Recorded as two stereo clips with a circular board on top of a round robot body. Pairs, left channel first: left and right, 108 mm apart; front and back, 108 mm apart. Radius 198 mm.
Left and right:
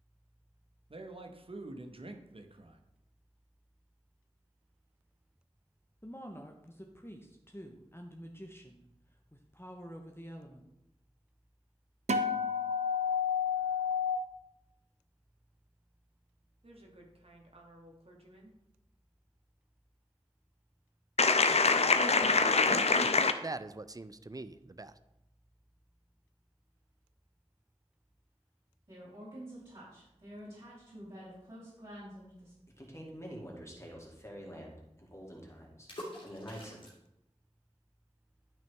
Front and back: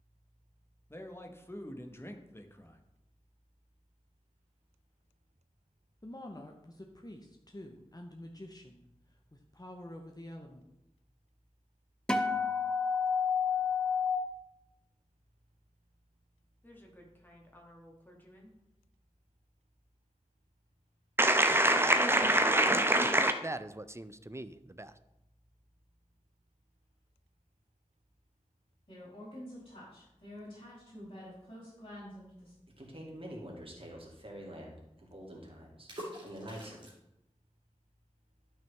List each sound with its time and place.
0.9 s a man speaking: 65° right, 1.2 m
6.0 s a woman speaking: 30° left, 1.0 m
12.1 s a guitar: 85° right, 0.6 m
16.6 s a woman speaking: 70° right, 2 m
21.2 s a clap: 110° left, 0.6 m
23.4 s a man speaking: 130° right, 0.6 m
28.9 s a woman speaking: 45° right, 5 m
32.7 s a man speaking: 155° left, 2.5 m
35.9 s a splash: 135° left, 2.5 m